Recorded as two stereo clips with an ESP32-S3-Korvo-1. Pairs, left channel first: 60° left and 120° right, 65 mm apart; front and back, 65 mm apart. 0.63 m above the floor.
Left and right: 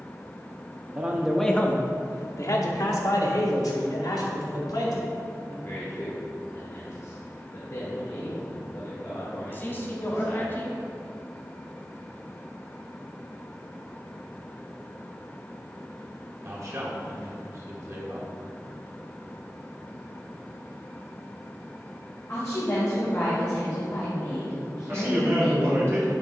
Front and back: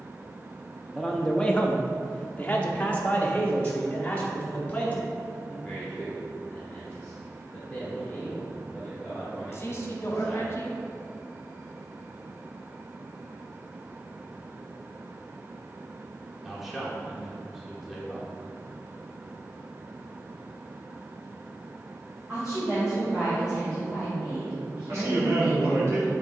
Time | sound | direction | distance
0.9 | a man speaking | 85° right | 0.6 m
5.6 | a man speaking | 70° left | 1.6 m
9.5 | a man speaking | 20° left | 1.2 m
16.4 | a man speaking | 90° right | 1.6 m
22.3 | a woman speaking | 110° left | 2 m
24.9 | a man speaking | 150° right | 1.8 m